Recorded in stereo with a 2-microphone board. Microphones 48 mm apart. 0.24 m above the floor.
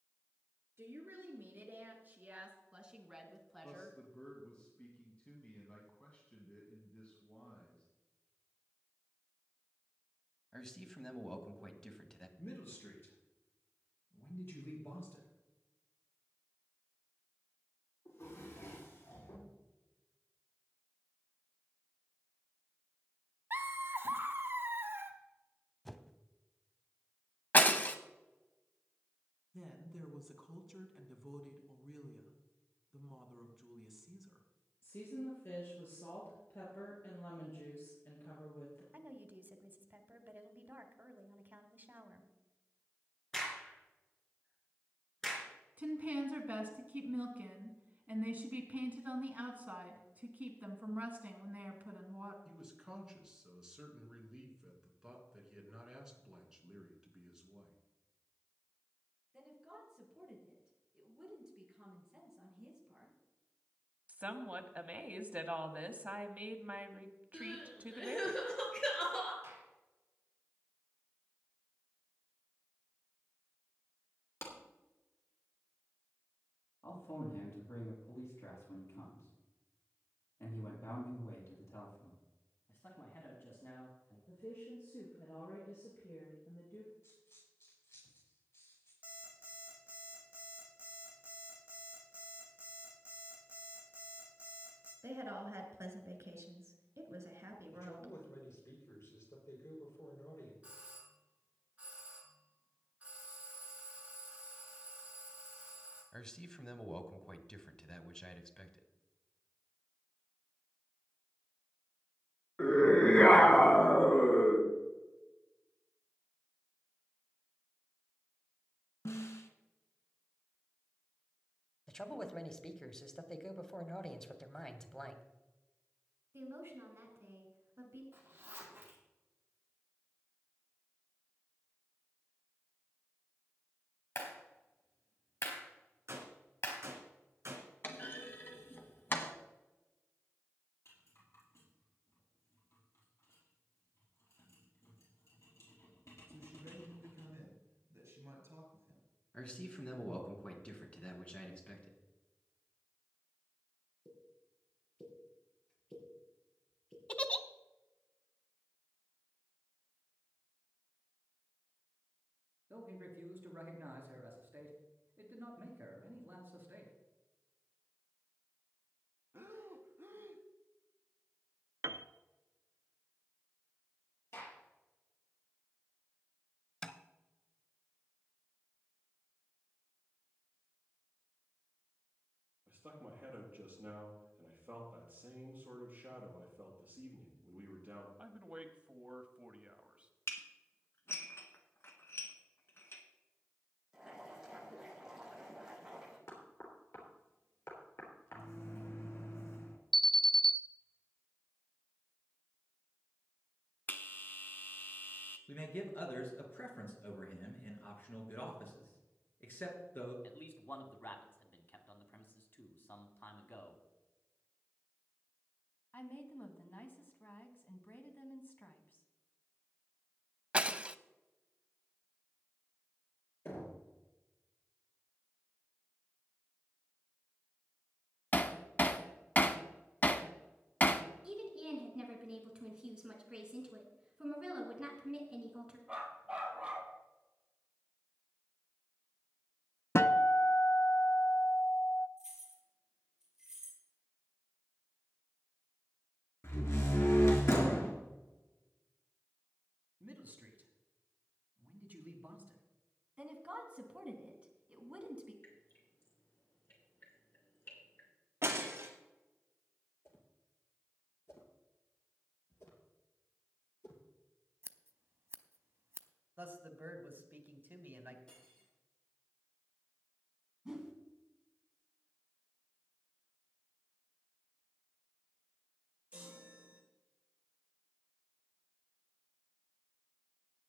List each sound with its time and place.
0.8 s a woman speaking: 55° right (ahead or behind), 4 m; by 4.0 s 15° left (ahead or behind), 2.5 m
3.6 s a man speaking: 30° left (ahead or behind), 2.5 m
10.5 s a man speaking: 10° left (ahead or behind), 1.7 m
12.4 s a man speaking: 50° left (ahead or behind), 5.5 m
18.1 s a drawer: 85° left, 6.5 m
23.5 s laughter: 50° right (ahead or behind), 1.5 m
25.9 s a whoosh: 5° left (ahead or behind), 0.8 m
27.5 s breaking glass: 35° left (ahead or behind), 1.0 m
29.5 s a woman speaking: 5° right (ahead or behind), 2.5 m
34.8 s a woman speaking: 55° left (ahead or behind), 4 m
38.9 s a woman speaking: 40° right (ahead or behind), 1.3 m
43.3 s a crack: 5° left (ahead or behind), 4 m
45.8 s a woman speaking: 35° right (ahead or behind), 2.5 m
52.5 s a man speaking: 10° right (ahead or behind), 3 m
59.3 s a woman speaking: 15° right (ahead or behind), 4.5 m
64.1 s a woman speaking: 30° right (ahead or behind), 1.2 m
67.3 s crying: 15° left (ahead or behind), 3 m
69.4 s a gunshot: 60° right (ahead or behind), 3.5 m
74.4 s a clap: 65° left (ahead or behind), 3 m
76.8 s a man speaking: 75° left (ahead or behind), 7.5 m
82.7 s a man speaking: 50° left (ahead or behind), 2 m
84.3 s a woman speaking: 60° left (ahead or behind), 4.5 m
87.0 s a dropped coin: 80° left, 7 m
89.0 s an alarm clock: 30° right (ahead or behind), 4.5 m
95.0 s a woman speaking: 65° right (ahead or behind), 2.5 m
97.7 s a man speaking: 75° left (ahead or behind), 6 m
100.6 s a doorbell: 25° right (ahead or behind), 4.5 m
106.1 s a man speaking: 15° left (ahead or behind), 1.2 m
112.6 s a scream: 25° left (ahead or behind), 2.5 m
119.0 s a snare drum: 70° left (ahead or behind), 1.2 m
121.9 s a man speaking: 15° left (ahead or behind), 1.2 m
126.3 s a woman speaking: 60° right (ahead or behind), 3 m
128.1 s a zipper: 50° right (ahead or behind), 4.5 m
134.2 s a clap: 65° left (ahead or behind), 3.5 m
136.1 s a gunshot: 65° right (ahead or behind), 3 m
137.8 s a clunk: 45° left (ahead or behind), 1.5 m
140.8 s a rattle: 80° left, 5.5 m
146.3 s a man speaking: 65° right (ahead or behind), 4.5 m
149.3 s a man speaking: 25° left (ahead or behind), 3 m
154.1 s a pop: 15° left (ahead or behind), 5 m
157.1 s a giggle: 25° left (ahead or behind), 0.7 m
162.7 s a man speaking: 45° right (ahead or behind), 4 m
169.3 s breathing: 55° right (ahead or behind), 1.0 m
171.8 s a piano: 85° right, 0.7 m
174.3 s a gunshot: 65° left (ahead or behind), 6 m
176.8 s tapping: 20° left (ahead or behind), 0.9 m
182.7 s a man speaking: 35° right (ahead or behind), 6.5 m
188.2 s a man speaking: 25° right (ahead or behind), 1.1 m
190.3 s dishes clattering: 55° left (ahead or behind), 1.7 m
193.9 s boiling: 10° right (ahead or behind), 6 m
196.3 s knocking: 75° left (ahead or behind), 3.5 m
198.3 s a microwave: 60° left (ahead or behind), 2.5 m
199.9 s an alarm: 10° left (ahead or behind), 1.1 m
203.9 s a bell: 45° left (ahead or behind), 1.0 m
205.5 s a man speaking: 45° left (ahead or behind), 3.5 m
210.2 s a man speaking: 45° left (ahead or behind), 1.8 m
215.9 s a woman speaking: 40° left (ahead or behind), 1.8 m
220.5 s breaking glass: 25° right (ahead or behind), 0.5 m
223.4 s knocking: 50° left (ahead or behind), 5 m
228.3 s hammering: 40° left (ahead or behind), 0.8 m
231.2 s a woman speaking: 20° right (ahead or behind), 3 m
235.9 s a dog barking: 20° right (ahead or behind), 3.5 m
239.9 s a guitar: 60° left (ahead or behind), 0.6 m
242.2 s keys jangling: 10° right (ahead or behind), 3.5 m
246.4 s a door slam: 70° left (ahead or behind), 3 m
250.0 s a man speaking: 35° right (ahead or behind), 2.5 m
253.2 s a woman speaking: 25° right (ahead or behind), 2.5 m
255.4 s dripping: 50° left (ahead or behind), 3.5 m
258.4 s breaking glass: 60° right (ahead or behind), 1.9 m
260.1 s a whoosh: 60° left (ahead or behind), 2.5 m
264.6 s scissors: 55° right (ahead or behind), 0.6 m
266.4 s a man speaking: 40° right (ahead or behind), 1.6 m
268.3 s cutlery clinking: 15° left (ahead or behind), 7 m
270.6 s a whoosh: 10° right (ahead or behind), 1.9 m
276.1 s a chime: 25° right (ahead or behind), 7 m